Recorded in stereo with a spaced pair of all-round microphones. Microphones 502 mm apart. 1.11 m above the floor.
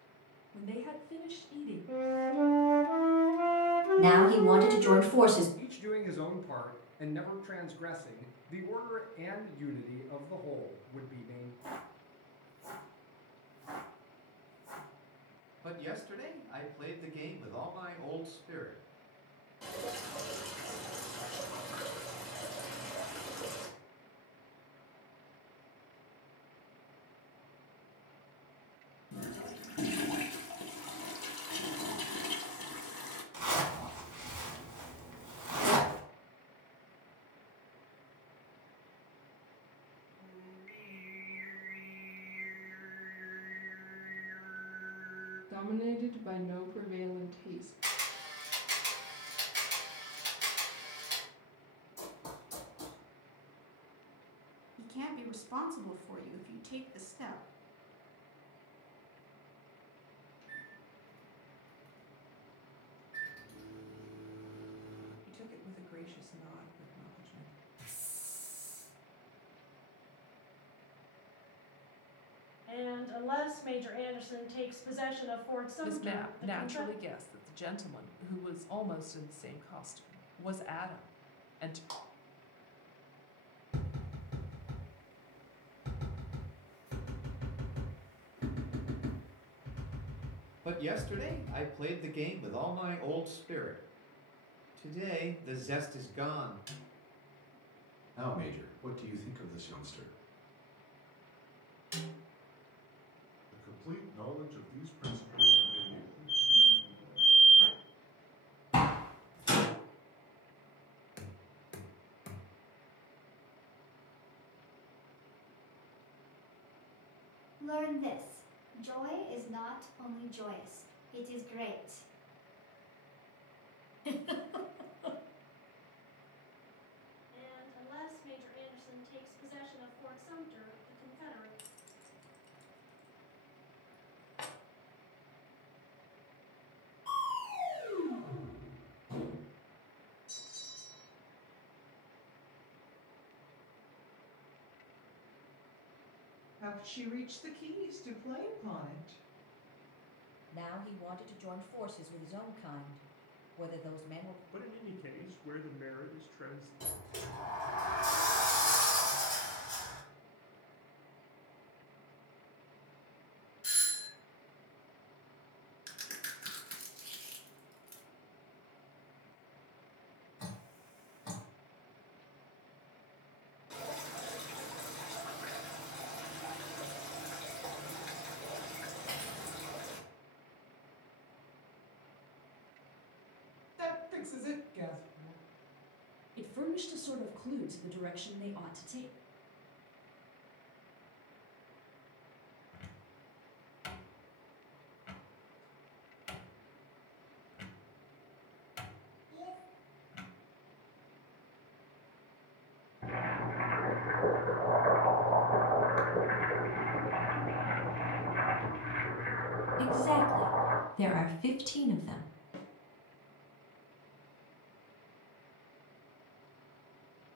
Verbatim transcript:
When they had finished eating, now he wanted to join forces, each doing his own part and never transgressing, the order and unity of the whole would be maintained. But yesterday, I played the game with all my old spirit. Dominated by no prevailing taste. He can't be responsible for you if you take the step. He took it with a gracious nod of acknowledgement. And unless Major Anderson takes possession of Fort Sumter, Miss Mapp naturally guessed that the gentleman, who was almost in the same costume, was Adam, and But yesterday, I played the game with all my old spirit. Today, the zest is gone. Now, Major, what do you think of this youngster? Complete knowledge of these principles in Learn this. Joy is not only joyous, it is great. And unless Major Anderson takes possession of Fort Sumter, the Confederates. How could she reach the keys to play upon it? Now he wanted to join forces with his own kind, whether those men were... But in any case, where the merit is trans... Fixes it, gasped Mapp. It furnished a sort of clue to the direction they ought to take. Exactly. There are fifteen of them.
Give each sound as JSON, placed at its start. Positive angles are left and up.
{"t": 0.5, "sound": "a woman speaking", "side_deg": 35, "distance_m": 0.9}
{"t": 1.9, "sound": "a flute", "side_deg": -35, "distance_m": 0.8}
{"t": 4.0, "sound": "a woman speaking", "side_deg": -35, "distance_m": 1.1}
{"t": 5.6, "sound": "a man speaking", "side_deg": 25, "distance_m": 0.7}
{"t": 11.6, "sound": "footsteps", "side_deg": -10, "distance_m": 1.2}
{"t": 15.6, "sound": "a man speaking", "side_deg": -30, "distance_m": 0.8}
{"t": 19.6, "sound": "dripping", "side_deg": 0, "distance_m": 1.1}
{"t": 29.1, "sound": "a toilet flushing", "side_deg": 45, "distance_m": 0.6}
{"t": 33.3, "sound": "a zipper", "side_deg": -35, "distance_m": 0.8}
{"t": 40.2, "sound": "singing", "side_deg": 0, "distance_m": 1.0}
{"t": 45.5, "sound": "a woman speaking", "side_deg": -15, "distance_m": 0.7}
{"t": 47.8, "sound": "a camera shutter", "side_deg": -20, "distance_m": 1.1}
{"t": 52.0, "sound": "running footsteps", "side_deg": 5, "distance_m": 2.0}
{"t": 54.8, "sound": "a woman speaking", "side_deg": -45, "distance_m": 0.7}
{"t": 60.4, "sound": "a microwave", "side_deg": -30, "distance_m": 0.9}
{"t": 65.3, "sound": "a woman speaking", "side_deg": 0, "distance_m": 1.0}
{"t": 67.8, "sound": "a hiss", "side_deg": -45, "distance_m": 1.3}
{"t": 72.7, "sound": "a woman speaking", "side_deg": 55, "distance_m": 0.7}
{"t": 75.8, "sound": "a woman speaking", "side_deg": 75, "distance_m": 0.6}
{"t": 81.9, "sound": "a clap", "side_deg": -40, "distance_m": 1.2}
{"t": 83.7, "sound": "tapping", "side_deg": -20, "distance_m": 1.7}
{"t": 90.7, "sound": "a man speaking", "side_deg": -15, "distance_m": 0.7}
{"t": 96.7, "sound": "a snare drum", "side_deg": -55, "distance_m": 1.3}
{"t": 98.2, "sound": "a man speaking", "side_deg": -5, "distance_m": 2.0}
{"t": 101.9, "sound": "a snare drum", "side_deg": -5, "distance_m": 1.9}
{"t": 103.5, "sound": "a man speaking", "side_deg": 0, "distance_m": 1.8}
{"t": 105.0, "sound": "a fire alarm", "side_deg": -30, "distance_m": 1.6}
{"t": 108.7, "sound": "a door slam", "side_deg": 10, "distance_m": 1.8}
{"t": 111.2, "sound": "knocking", "side_deg": 25, "distance_m": 0.7}
{"t": 117.6, "sound": "a woman speaking", "side_deg": -25, "distance_m": 1.4}
{"t": 124.0, "sound": "a giggle", "side_deg": 45, "distance_m": 0.6}
{"t": 127.3, "sound": "a woman speaking", "side_deg": -15, "distance_m": 2.0}
{"t": 131.6, "sound": "keys jangling", "side_deg": 50, "distance_m": 0.5}
{"t": 137.1, "sound": "crushing", "side_deg": -15, "distance_m": 1.7}
{"t": 140.3, "sound": "a bell", "side_deg": 10, "distance_m": 2.5}
{"t": 146.6, "sound": "a woman speaking", "side_deg": -30, "distance_m": 1.2}
{"t": 150.5, "sound": "a woman speaking", "side_deg": 70, "distance_m": 0.5}
{"t": 154.5, "sound": "a man speaking", "side_deg": 25, "distance_m": 0.6}
{"t": 156.8, "sound": "a sliding door", "side_deg": 15, "distance_m": 1.2}
{"t": 163.6, "sound": "a doorbell", "side_deg": 30, "distance_m": 0.6}
{"t": 165.9, "sound": "a crack", "side_deg": -15, "distance_m": 1.0}
{"t": 170.4, "sound": "dripping", "side_deg": -20, "distance_m": 2.0}
{"t": 173.7, "sound": "dripping", "side_deg": 0, "distance_m": 1.1}
{"t": 179.1, "sound": "cutlery clinking", "side_deg": 15, "distance_m": 1.2}
{"t": 183.8, "sound": "a woman speaking", "side_deg": -45, "distance_m": 1.2}
{"t": 186.4, "sound": "a woman speaking", "side_deg": -45, "distance_m": 0.9}
{"t": 192.7, "sound": "a cupboard door", "side_deg": 75, "distance_m": 0.6}
{"t": 199.3, "sound": "a child speaking", "side_deg": 0, "distance_m": 2.5}
{"t": 203.0, "sound": "boiling", "side_deg": 20, "distance_m": 1.2}
{"t": 209.8, "sound": "a woman speaking", "side_deg": 40, "distance_m": 0.9}
{"t": 212.5, "sound": "a snare drum", "side_deg": 25, "distance_m": 0.8}